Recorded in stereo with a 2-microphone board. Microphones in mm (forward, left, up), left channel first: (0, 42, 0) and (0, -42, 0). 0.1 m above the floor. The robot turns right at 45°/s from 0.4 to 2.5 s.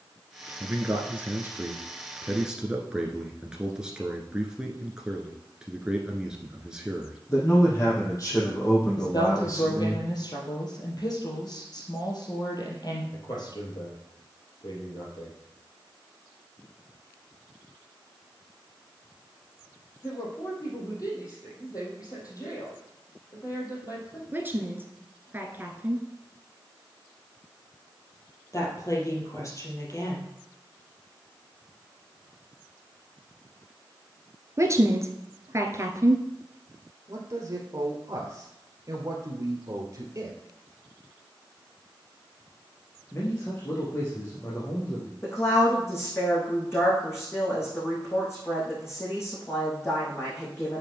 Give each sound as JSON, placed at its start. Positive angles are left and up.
{"t": 0.6, "sound": "a man speaking", "side_deg": -20, "distance_m": 1.2}
{"t": 7.3, "sound": "a man speaking", "side_deg": 40, "distance_m": 4.5}
{"t": 8.9, "sound": "a woman speaking", "side_deg": 55, "distance_m": 3.0}
{"t": 13.1, "sound": "a man speaking", "side_deg": 55, "distance_m": 3.0}
{"t": 20.0, "sound": "a woman speaking", "side_deg": 45, "distance_m": 3.5}
{"t": 24.3, "sound": "a woman speaking", "side_deg": -25, "distance_m": 1.5}
{"t": 28.5, "sound": "a woman speaking", "side_deg": 40, "distance_m": 3.0}
{"t": 34.6, "sound": "a woman speaking", "side_deg": -35, "distance_m": 1.3}
{"t": 37.1, "sound": "a man speaking", "side_deg": -40, "distance_m": 2.0}
{"t": 43.1, "sound": "a man speaking", "side_deg": 30, "distance_m": 2.5}
{"t": 45.2, "sound": "a woman speaking", "side_deg": 30, "distance_m": 4.5}